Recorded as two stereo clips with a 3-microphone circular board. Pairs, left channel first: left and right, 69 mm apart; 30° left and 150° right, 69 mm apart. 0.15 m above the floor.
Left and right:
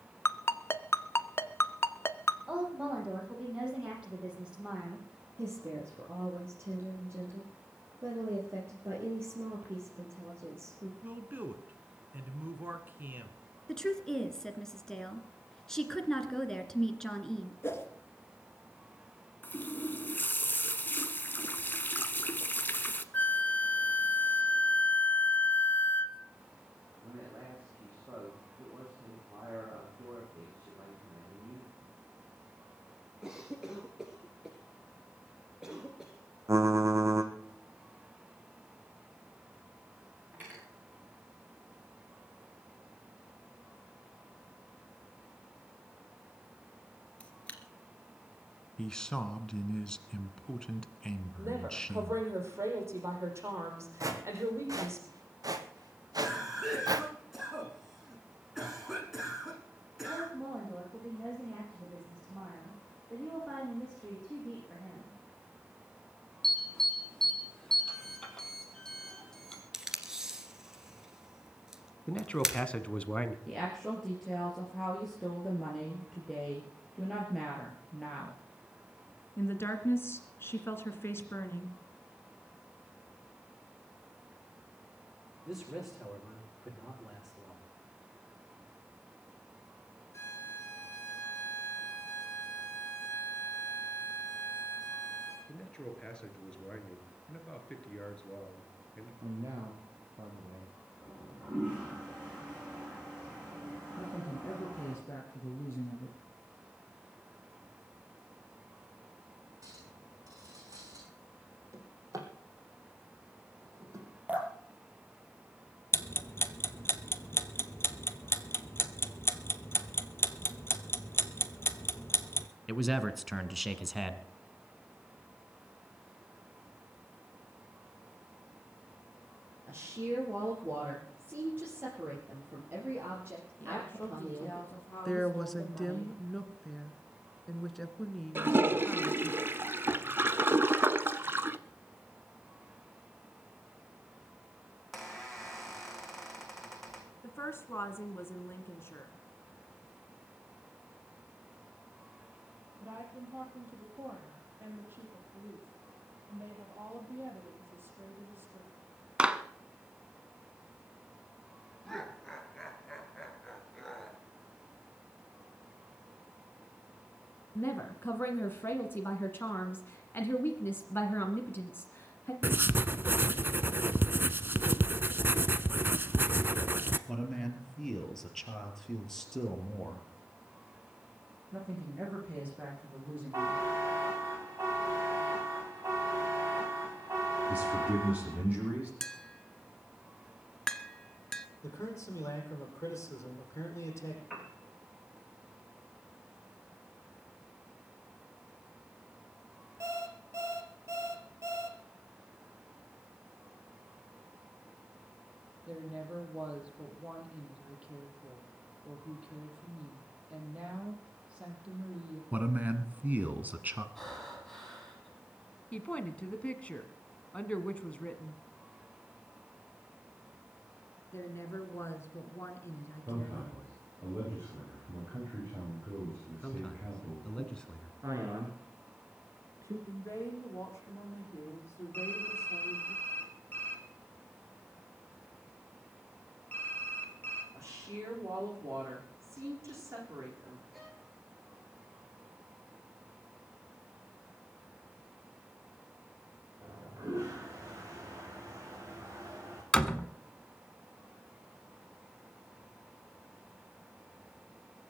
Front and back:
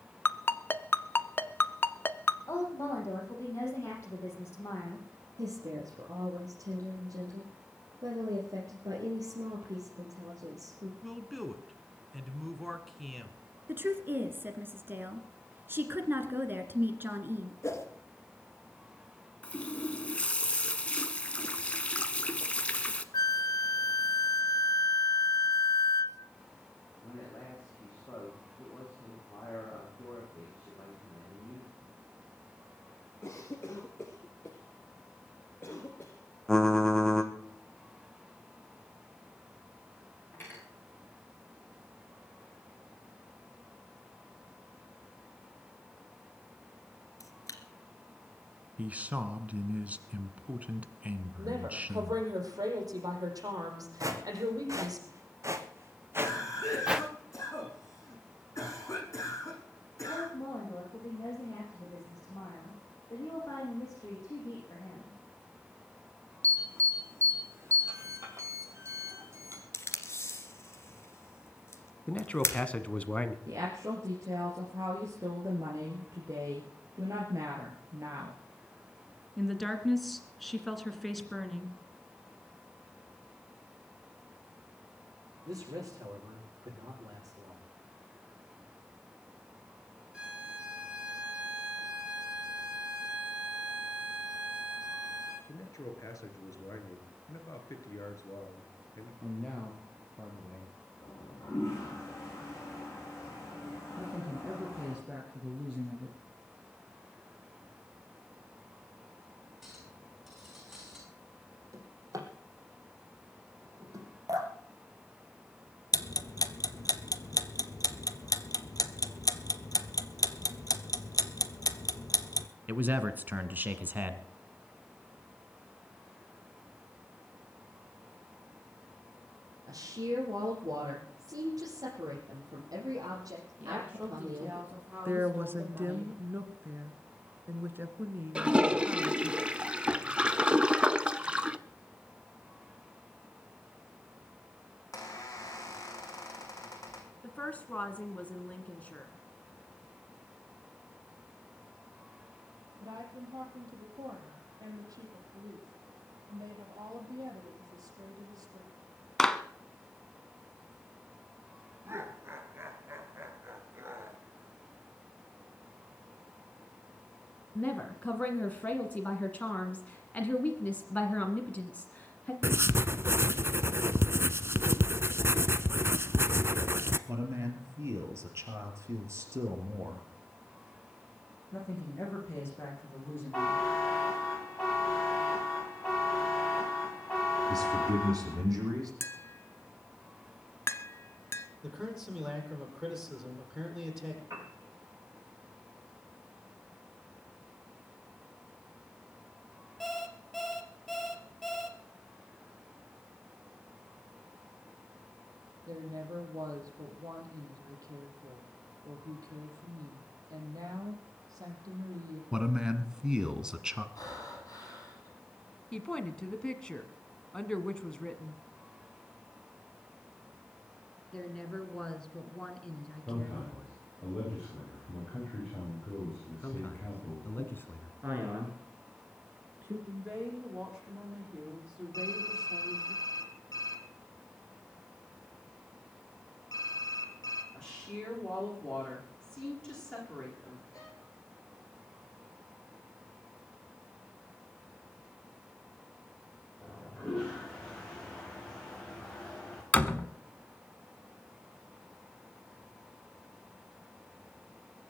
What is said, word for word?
Old Mullendorf will be nosing after the business tomorrow. His spirits were always tender and gentle, readily affected by any small piece of intelligence. We'll do it, and move our camp. The truth is, said Missus Dale, she could not go there to meet John E. When at last he spoke, it was to inquire of Dorothy if she might He sobbed in his impotent anger. Never covering her frailty by her charms and her weakness. Lord Mullendorf will be nosing after the business tomorrow, but he will find the mystery too deep for him. The natural passage was winding. The actual details of how you stole the money today do not matter now. In the darkness, she felt her face burning. This rest, however, could not last long. The natural passage was widening and about fifty yards long, and, and now far away. Nothing can ever pay us back for the losing of it. It was Everett's turn to shake his head. A sheer wall of water seemed to separate them from every object upon the ocean. There was a dim nook there, in which Eponine was. The first rising was in Lincolnshire. But I've been talking to the coroner and the chief of police, and they have all of the evidence as straight as a string. Never covering her frailty by her charms and her weakness by her omnipotence. What a man feels, a child feels still more. Nothing can ever pay us back for the losing of it. Is forgiveness of injuries? The current simulacrum of criticism apparently attacked. There never was but one evil to care for, or who cared for me, and now. What a man feels, a child. He pointed to the picture, under which was written, there never was but one in it I cared for. A legislator from a country town goes to the state capital. A legislator. Ion. To convey the watchman on the hill, survey the slave. A sheer wall of water seemed to separate them.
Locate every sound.
0.2 s a ringtone: 70° left, 0.6 m
2.5 s a woman speaking: 15° right, 6.5 m
5.4 s a woman speaking: 140° right, 3.5 m
11.0 s a man speaking: 65° right, 1.8 m
13.7 s a woman speaking: 170° left, 1.9 m
17.6 s a whoosh: 50° left, 2.5 m
19.4 s a running tap: 80° left, 1.0 m
23.1 s a flute: 30° left, 0.5 m
27.0 s a man speaking: 25° right, 7 m
33.2 s a cough: 10° right, 2 m
36.5 s typing on a keyboard: 55° right, 1.8 m
40.3 s cutlery clinking: 25° right, 8 m
47.2 s a camera shutter: 20° left, 1.9 m
48.8 s a man speaking: 160° left, 1.2 m
51.4 s a woman speaking: 135° right, 5 m
54.0 s footsteps: 120° right, 4 m; by 57.1 s 65° right, 1.1 m
56.2 s a cough: 5° right, 9.5 m
60.1 s a woman speaking: 15° right, 6.5 m
66.4 s an alarm: 170° left, 4.5 m
69.7 s tape being pulled: 10° right, 1.8 m
72.1 s a man speaking: 55° left, 1.0 m
73.5 s a woman speaking: straight behind, 3.5 m
79.4 s a woman speaking: 120° left, 2 m
85.5 s a man speaking: 175° right, 7 m
90.1 s a violin: 135° left, 4 m
95.5 s a man speaking: 15° left, 2.5 m
99.2 s a man speaking: 50° right, 3 m
101.0 s a toilet flushing: 15° right, 8.5 m
104.0 s a woman speaking: 135° left, 2.5 m
109.6 s a clink: 60° right, 6 m
111.7 s a drawer: 120° right, 4 m
114.3 s dripping: 155° right, 3.5 m
115.9 s ticking: 40° left, 0.9 m
122.7 s a man speaking: 175° right, 1.2 m
129.7 s a woman speaking: 150° right, 4 m
133.6 s a woman speaking: 145° left, 5.5 m
135.1 s a woman speaking: 175° left, 1.6 m
138.3 s a toilet flushing: 90° right, 0.7 m
144.9 s a squeak: straight ahead, 3.5 m
147.2 s a woman speaking: 85° left, 1.6 m
152.8 s a woman speaking: 145° right, 5 m
159.2 s a clap: 45° right, 1.0 m
161.8 s laughter: 170° left, 2.5 m
167.6 s a woman speaking: 80° left, 1.5 m
172.4 s writing: 130° right, 0.6 m
177.1 s a man speaking: 170° left, 3.5 m
181.5 s a woman speaking: 25° right, 9.5 m
183.3 s a buzzer: 45° right, 8 m
187.5 s a man speaking: 160° right, 6.5 m
189.0 s tapping: 15° left, 1.1 m
191.6 s a man speaking: 135° left, 5 m
194.3 s a piano: 175° right, 7 m
199.8 s an alarm clock: 55° right, 2 m
205.7 s a woman speaking: 160° right, 4.5 m
212.3 s a man speaking: 90° right, 1.5 m
213.9 s breathing: 5° left, 6 m
215.7 s a woman speaking: 80° left, 1.4 m
221.1 s a woman speaking: 105° left, 2 m
223.1 s a man speaking: 30° right, 10 m
226.4 s a man speaking: 25° left, 1.8 m
228.0 s a man speaking: 105° right, 2.5 m
229.8 s a woman speaking: 140° left, 5.5 m
231.9 s typing on a keyboard: 35° left, 2 m
237.5 s a woman speaking: 45° right, 9 m
240.7 s a violin: straight ahead, 7.5 m
246.6 s a toilet flushing: 45° right, 5.5 m
249.7 s a door slam: 40° left, 1.0 m